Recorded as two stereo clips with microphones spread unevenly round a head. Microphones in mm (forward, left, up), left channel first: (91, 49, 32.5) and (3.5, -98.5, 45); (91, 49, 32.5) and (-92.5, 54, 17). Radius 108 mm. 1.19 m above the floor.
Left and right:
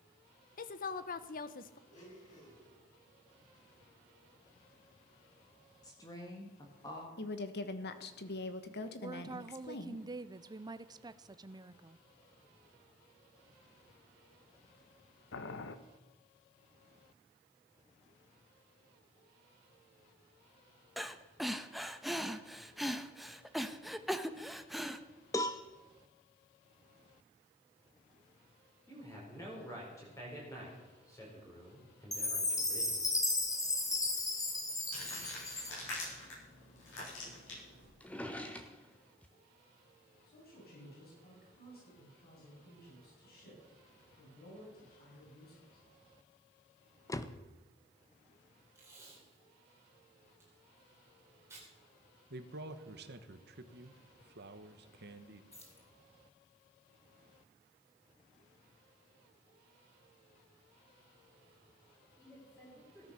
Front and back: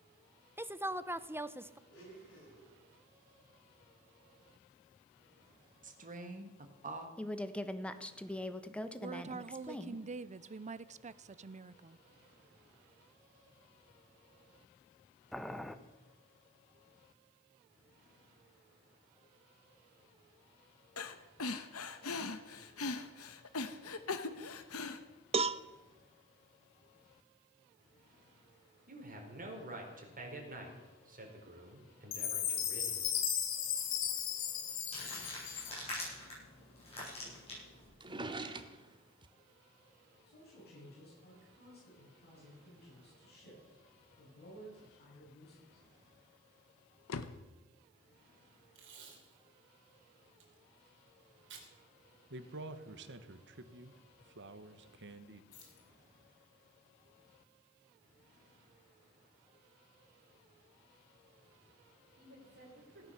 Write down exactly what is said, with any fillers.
This is all Graciosa's fault. Strain of awe. He would have given much to be able to go to the man and explain. King David's, we might expect such a miracle. They brought her, sent her tribute, flowers, candy. He had said the truth.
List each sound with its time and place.
0.6 s a woman speaking: 100° left, 0.8 m
1.9 s a blender: 10° left, 6 m
5.8 s a woman speaking: 130° left, 1.6 m
7.2 s a woman speaking: 85° left, 1.3 m
9.0 s a woman speaking: straight behind, 0.5 m
15.3 s boiling: 90° left, 0.9 m
21.0 s breathing: 30° right, 0.9 m
25.3 s a cowbell: 130° left, 0.5 m
28.9 s a man speaking: 135° left, 4 m
32.1 s a chime: 10° right, 2.0 m
34.9 s crumpling: 55° left, 10 m
38.0 s a drawer: 145° left, 0.9 m
40.3 s a man speaking: 30° left, 8 m
47.1 s a door slam: 15° right, 0.9 m
48.8 s tape being pulled: 160° left, 3 m
52.3 s a man speaking: 155° right, 1.2 m
55.5 s keys jangling: 5° left, 5 m
62.2 s a woman speaking: 150° left, 4 m